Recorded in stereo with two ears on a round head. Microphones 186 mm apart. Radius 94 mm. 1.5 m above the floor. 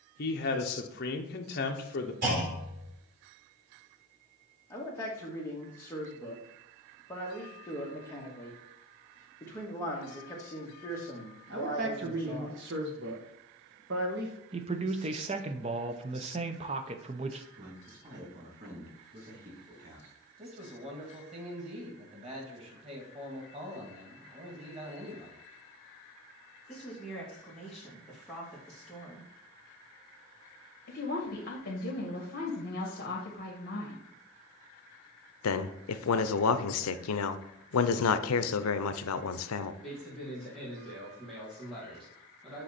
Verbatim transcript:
He had a supreme contempt for the I went back to reading Sir's book, but I leafed through it mechanically. Between the lines, it kept seeming fearsome, I went back to reading Sir's book, but I leafed... He produced a second ball from the same pocket from which... The spy upon a friend was a hateful task. This was a wonderful thing indeed, that the Badger should pay a formal call on them, or indeed on anybody. This was mere exclamation, the froth of the storm. If you want to be up and doing, we'll find something else to occupy your mind. Then, if one is a walking stick, you know, one does not care so very much about one's family. Mates have been into Ennisdale for mails and letters, but I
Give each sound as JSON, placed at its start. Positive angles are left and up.
{"t": 0.2, "sound": "a man speaking", "side_deg": 50, "distance_m": 0.8}
{"t": 2.2, "sound": "a clunk", "side_deg": -55, "distance_m": 3.5}
{"t": 4.7, "sound": "a man speaking", "side_deg": 15, "distance_m": 1.4}
{"t": 11.5, "sound": "a man speaking", "side_deg": -60, "distance_m": 1.2}
{"t": 14.5, "sound": "a man speaking", "side_deg": -30, "distance_m": 0.5}
{"t": 17.6, "sound": "a man speaking", "side_deg": -40, "distance_m": 3.0}
{"t": 20.4, "sound": "a man speaking", "side_deg": -30, "distance_m": 1.6}
{"t": 26.7, "sound": "a woman speaking", "side_deg": 0, "distance_m": 1.8}
{"t": 30.9, "sound": "a woman speaking", "side_deg": 45, "distance_m": 1.9}
{"t": 35.4, "sound": "a man speaking", "side_deg": 80, "distance_m": 0.5}
{"t": 39.8, "sound": "a man speaking", "side_deg": 0, "distance_m": 1.7}